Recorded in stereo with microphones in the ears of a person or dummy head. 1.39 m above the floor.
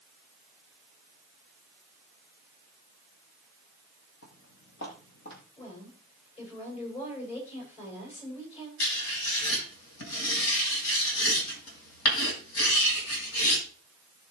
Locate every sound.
4.2 s footsteps: 60° left (ahead or behind), 3 m; by 5.4 s 50° left (ahead or behind), 3 m
5.6 s a woman speaking: 30° left (ahead or behind), 5.5 m
8.8 s writing: 70° left (ahead or behind), 3 m